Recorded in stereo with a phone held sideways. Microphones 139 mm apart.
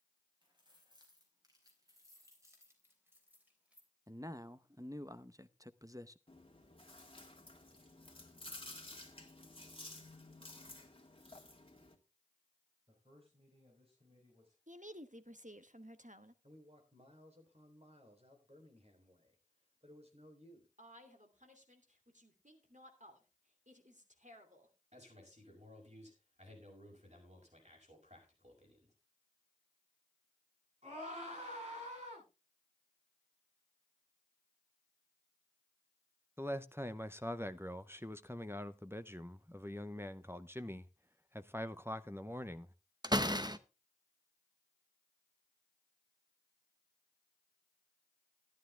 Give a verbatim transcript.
And now a new object took possession. The first meeting of this committee was... He immediately perceived from her tone. And we walked miles upon miles out Birmingham way, but it was no use. I have a punishment which you think not of. It is terrible. As for my secret moral views, I had no room for them amongst my actual practical opinions. Ah! The last time I saw that girl, she was coming out of the bedroom of a young man called Jimmy at five o'clock in the morning.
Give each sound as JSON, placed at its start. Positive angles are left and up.
{"t": 0.4, "sound": "keys jangling", "side_deg": -35, "distance_m": 5.0}
{"t": 4.1, "sound": "a man speaking", "side_deg": -25, "distance_m": 0.7}
{"t": 6.3, "sound": "chewing", "side_deg": 45, "distance_m": 1.9}
{"t": 12.9, "sound": "a man speaking", "side_deg": -50, "distance_m": 3.5}
{"t": 14.7, "sound": "a woman speaking", "side_deg": -75, "distance_m": 1.0}
{"t": 16.4, "sound": "a man speaking", "side_deg": -55, "distance_m": 3.5}
{"t": 20.8, "sound": "a woman speaking", "side_deg": -70, "distance_m": 3.0}
{"t": 24.9, "sound": "a man speaking", "side_deg": -60, "distance_m": 6.0}
{"t": 30.8, "sound": "a scream", "side_deg": -60, "distance_m": 9.5}
{"t": 36.4, "sound": "a man speaking", "side_deg": -20, "distance_m": 0.7}
{"t": 43.0, "sound": "a door slam", "side_deg": -30, "distance_m": 0.7}